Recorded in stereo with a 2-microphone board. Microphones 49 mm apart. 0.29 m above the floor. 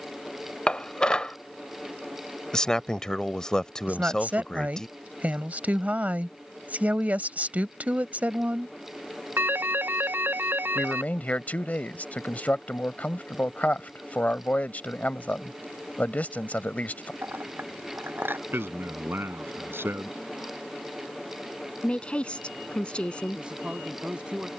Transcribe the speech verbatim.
The snapping turtle was left to it's himself not set a great deal. Right. Handle's too high. See how he has to stoop to it, said one. We remained here two days to construct a more comfortable craft for our voyage to the Amazon, a distance of at least five. Isn't that loud? I said. Make haste, Prince Jason.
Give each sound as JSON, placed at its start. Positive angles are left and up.
{"t": 0.7, "sound": "dishes clattering", "side_deg": 20}
{"t": 2.5, "sound": "a man speaking", "side_deg": 15}
{"t": 3.9, "sound": "a woman speaking", "side_deg": -30}
{"t": 9.4, "sound": "a phone ringing", "side_deg": -50}
{"t": 10.8, "sound": "a man speaking", "side_deg": 35}
{"t": 17.2, "sound": "a clink", "side_deg": -45}
{"t": 18.5, "sound": "a man speaking", "side_deg": -50}
{"t": 21.8, "sound": "a woman speaking", "side_deg": 25}
{"t": 23.3, "sound": "a man speaking", "side_deg": -20}